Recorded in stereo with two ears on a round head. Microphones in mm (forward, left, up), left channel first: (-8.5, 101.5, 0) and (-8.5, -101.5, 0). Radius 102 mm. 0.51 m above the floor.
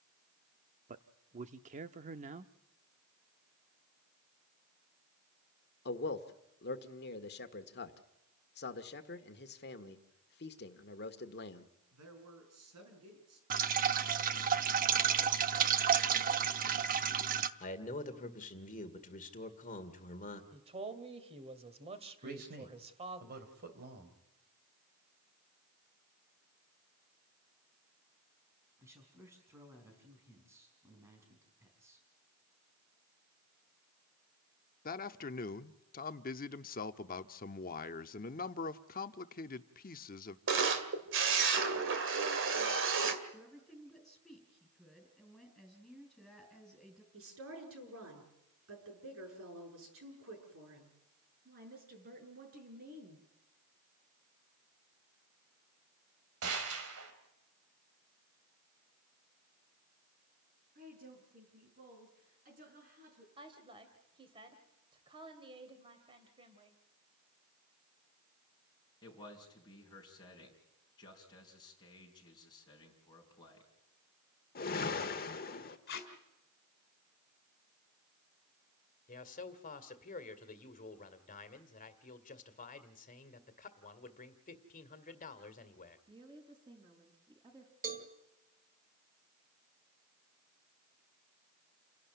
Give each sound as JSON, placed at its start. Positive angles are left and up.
{"t": 0.9, "sound": "a man speaking", "side_deg": -35, "distance_m": 0.8}
{"t": 5.8, "sound": "a man speaking", "side_deg": 50, "distance_m": 1.5}
{"t": 11.9, "sound": "a man speaking", "side_deg": -80, "distance_m": 6.0}
{"t": 13.5, "sound": "dripping", "side_deg": -40, "distance_m": 0.9}
{"t": 17.6, "sound": "a man speaking", "side_deg": 35, "distance_m": 2.0}
{"t": 20.5, "sound": "a man speaking", "side_deg": -25, "distance_m": 2.0}
{"t": 22.2, "sound": "a man speaking", "side_deg": -45, "distance_m": 3.0}
{"t": 28.8, "sound": "a man speaking", "side_deg": -15, "distance_m": 4.5}
{"t": 34.9, "sound": "a man speaking", "side_deg": 40, "distance_m": 0.8}
{"t": 40.5, "sound": "a camera shutter", "side_deg": -60, "distance_m": 2.5}
{"t": 43.3, "sound": "a woman speaking", "side_deg": 0, "distance_m": 4.0}
{"t": 47.1, "sound": "a woman speaking", "side_deg": -65, "distance_m": 7.5}
{"t": 51.5, "sound": "a woman speaking", "side_deg": -40, "distance_m": 6.0}
{"t": 56.4, "sound": "a gunshot", "side_deg": -70, "distance_m": 3.5}
{"t": 60.8, "sound": "a woman speaking", "side_deg": -40, "distance_m": 6.0}
{"t": 63.4, "sound": "a woman speaking", "side_deg": -25, "distance_m": 2.5}
{"t": 69.0, "sound": "a man speaking", "side_deg": 20, "distance_m": 5.0}
{"t": 74.5, "sound": "a whoosh", "side_deg": 45, "distance_m": 1.3}
{"t": 75.9, "sound": "tape being pulled", "side_deg": 45, "distance_m": 3.5}
{"t": 79.1, "sound": "a man speaking", "side_deg": 40, "distance_m": 1.9}
{"t": 86.1, "sound": "a woman speaking", "side_deg": -20, "distance_m": 5.0}
{"t": 87.8, "sound": "a cowbell", "side_deg": -40, "distance_m": 2.5}